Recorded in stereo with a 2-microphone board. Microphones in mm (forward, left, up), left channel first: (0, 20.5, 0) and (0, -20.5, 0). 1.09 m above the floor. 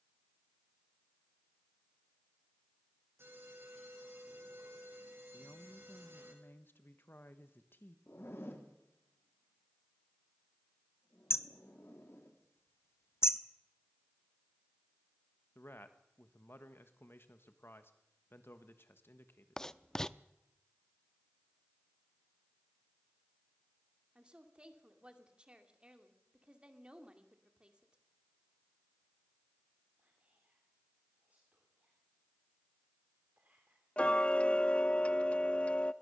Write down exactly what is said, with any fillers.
The only thing that remains to be tried is the teeth. The rat, with a muttering exclamation of surprise, bent over the chest indicated. I'm so thankful it wasn't a cherished heirloom, because then no money would replace it.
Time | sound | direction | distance
3.2 | an alarm | 70° right (ahead or behind) | 9 m
5.3 | a woman speaking | 50° left (ahead or behind) | 1.3 m
8.1 | a zipper | 70° left (ahead or behind) | 3 m
11.3 | hammering | 80° left | 0.8 m
15.6 | a man speaking | 55° left (ahead or behind) | 1.4 m
19.6 | writing | 15° left (ahead or behind) | 0.5 m
24.1 | a woman speaking | 20° right (ahead or behind) | 2.5 m
30.0 | whispering | 40° right (ahead or behind) | 3 m
34.0 | ticking | 30° left (ahead or behind) | 0.5 m